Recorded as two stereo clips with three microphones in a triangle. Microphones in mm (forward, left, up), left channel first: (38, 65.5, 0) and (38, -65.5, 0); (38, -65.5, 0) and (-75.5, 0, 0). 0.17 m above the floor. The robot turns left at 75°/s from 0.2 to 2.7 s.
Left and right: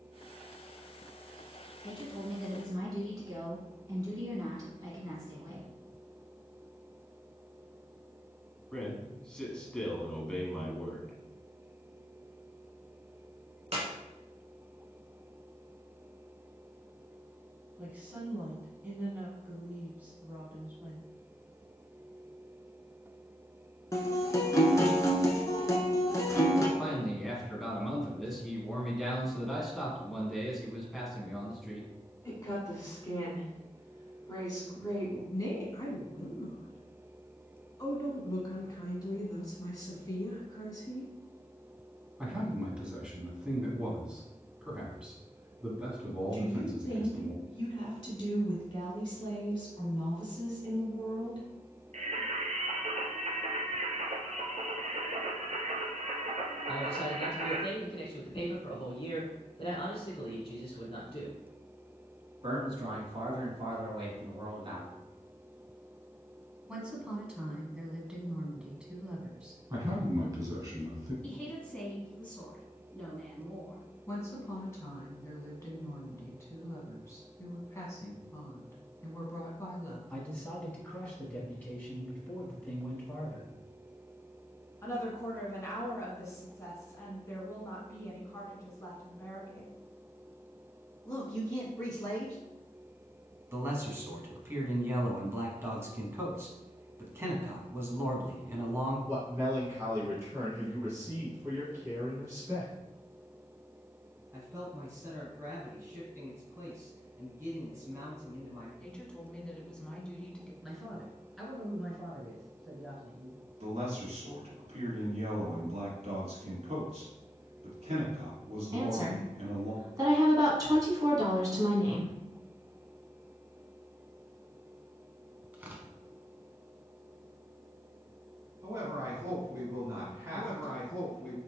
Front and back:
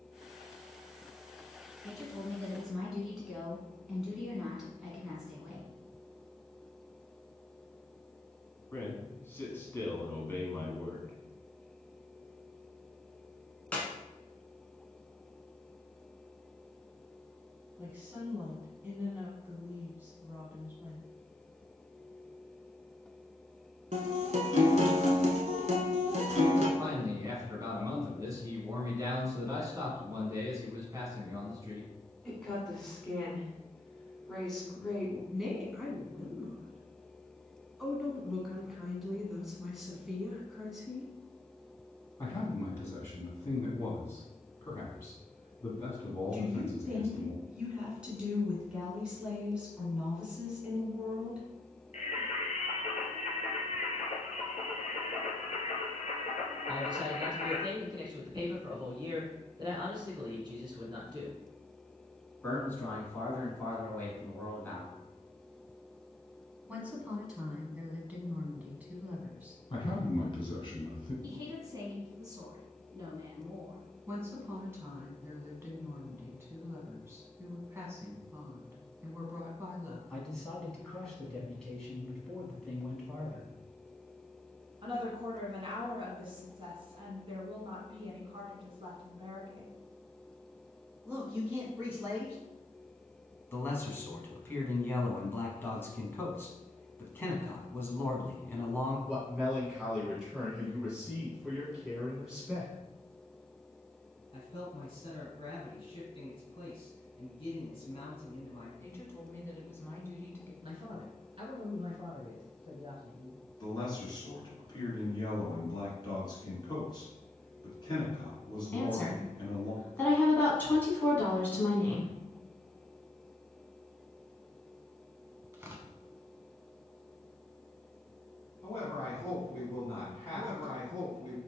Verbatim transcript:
Fletcher told me that it was my duty to go, and duty or not, I could not stay away. Ren, sit still and obey my word. Like sunlight in and out the leaves, robins went. Finally, after about a month of this, he wore me down so that I stopped one day as he was passing me on the street. It cut the skin. Grace, great. Nay, I will not. Oh, don't look unkindly thus, my Sophia, cries he. I have in my possession a thing that was, perhaps, the best of all defenses against the mole. Do you think you'd have to do with galley slaves or novices in the world? I decided not to do a thing in connection with the paper for a whole year that I honestly believed Jesus would not do. Vern was drawing farther and farther away from the world about him. Once upon a time, there lived in Normandy two lovers. I have in my possession a thing. He hated saying he was sorry. No man more. Once upon a time, there lived in Normandy two lovers who were passing fond and were brought by love. I decided to crush the deputation before the thing went farther. Another quarter of an hour of this success, and there will not be any cartridges left in the barricade. Look, you can't free slaves. The lesser sort appeared in yellow and black dogskin coats, but Kennicott was lordly in a long... What melancholy return have you received for your care and respect? I felt my center of gravity shifting its place and giddiness mounting into my... Nature told me that it was my duty to get... My father. I don't know who my father is, said the obstinate. The lesser sort appeared in yellow and black dogskin coats, but Kennicott was lordly in a long... That I have about twenty-four dollars to my name. However, I hope we will not have... However, I hope we...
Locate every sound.
1.8 s a woman speaking: 60° right, 2 m; by 5.7 s 125° right, 2 m
8.7 s a man speaking: 15° left, 1.0 m
13.7 s a clap: 105° right, 1.2 m
17.8 s a woman speaking: 150° right, 1.1 m
23.9 s a guitar: 150° left, 0.9 m
26.8 s a man speaking: straight behind, 1.5 m
32.2 s a woman speaking: 55° left, 1.9 m
35.3 s a woman speaking: 65° left, 1.1 m
42.2 s a man speaking: 20° right, 1.3 m
46.3 s a woman speaking: 70° left, 1.9 m
51.9 s singing: 60° right, 0.9 m
56.7 s a man speaking: 110° left, 1.5 m
62.4 s a man speaking: 100° right, 1.9 m
66.7 s a woman speaking: 155° right, 1.0 m
69.7 s a man speaking: 45° right, 2.0 m
71.2 s a woman speaking: 160° left, 1.4 m
74.1 s a woman speaking: 115° left, 1.2 m
80.1 s a man speaking: 45° left, 1.0 m
84.8 s a woman speaking: 145° left, 1.4 m
91.0 s a man speaking: 90° left, 1.4 m
93.5 s a man speaking: 70° right, 1.1 m
99.1 s a man speaking: 130° right, 1.5 m
104.3 s a man speaking: 35° right, 1.9 m
108.8 s a woman speaking: 15° left, 1.1 m
110.6 s a man speaking: straight behind, 1.8 m
113.6 s a man speaking: 80° right, 1.8 m
118.7 s a woman speaking: 90° right, 1.3 m
125.5 s tearing paper: 155° right, 0.7 m
128.6 s a man speaking: 70° right, 1.8 m
130.3 s a man speaking: 155° left, 1.2 m